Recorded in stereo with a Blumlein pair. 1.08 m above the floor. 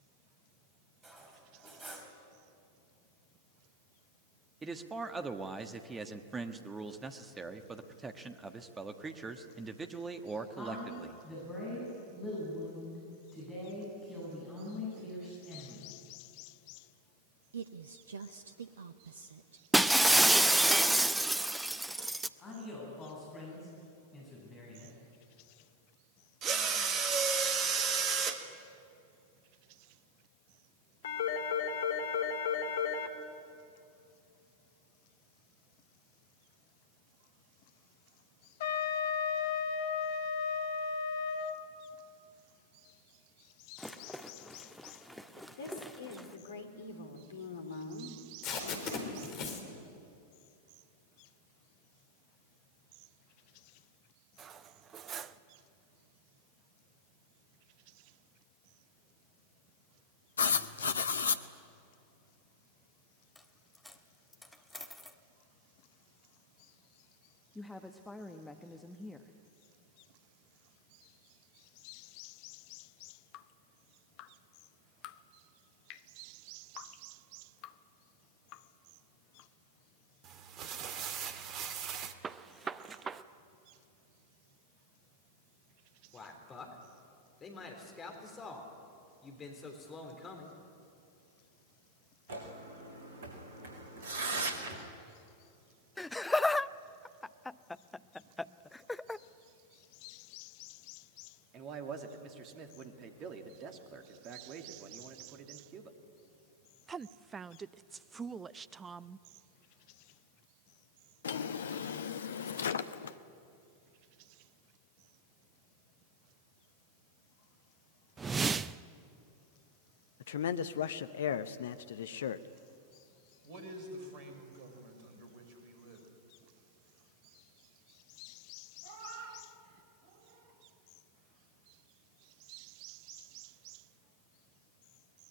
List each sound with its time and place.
1.0 s cutlery clinking: 10° right, 4 m
4.6 s a man speaking: 15° right, 1.5 m
10.6 s a woman speaking: 10° left, 8 m
17.5 s a woman speaking: 70° right, 0.8 m
19.7 s breaking glass: 5° right, 0.6 m
22.4 s a man speaking: 20° left, 9 m
26.4 s a drill: 30° right, 1.9 m
31.0 s a phone ringing: 60° left, 2 m
38.6 s a trumpet: 55° left, 1.5 m
43.8 s a rattle: straight ahead, 1.2 m
45.4 s a woman speaking: 65° left, 3 m
48.4 s tape being pulled: 35° left, 4.5 m
54.4 s cutlery clinking: 25° right, 0.7 m
60.4 s writing: 70° left, 0.8 m
63.4 s a dropped coin: 5° left, 1.4 m
67.5 s a woman speaking: 5° left, 1.2 m
73.3 s dripping: 40° left, 0.7 m
80.2 s crumpling: 35° right, 1.4 m
82.2 s a gunshot: 20° right, 0.7 m
86.1 s a man speaking: 20° left, 3.5 m
92.3 s footsteps: 60° right, 5.5 m
94.0 s tearing paper: 65° right, 2.5 m
96.0 s laughter: 5° left, 0.6 m
101.5 s a man speaking: 35° right, 2.5 m
106.9 s a woman speaking: 15° right, 0.6 m
111.2 s a drawer: 65° left, 0.8 m
118.2 s a whoosh: 15° right, 0.5 m
120.2 s a man speaking: 65° left, 0.9 m
123.4 s a man speaking: 45° right, 5.5 m
128.8 s a cat meowing: 45° right, 2.5 m